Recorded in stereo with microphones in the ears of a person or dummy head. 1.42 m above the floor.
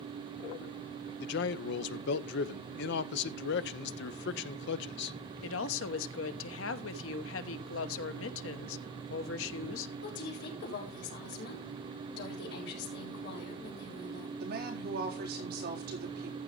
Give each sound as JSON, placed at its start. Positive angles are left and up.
{"t": 1.2, "sound": "a man speaking", "side_deg": 65, "distance_m": 0.7}
{"t": 5.4, "sound": "a woman speaking", "side_deg": 75, "distance_m": 1.1}
{"t": 10.0, "sound": "a woman speaking", "side_deg": 65, "distance_m": 4.5}
{"t": 14.4, "sound": "a woman speaking", "side_deg": -55, "distance_m": 4.0}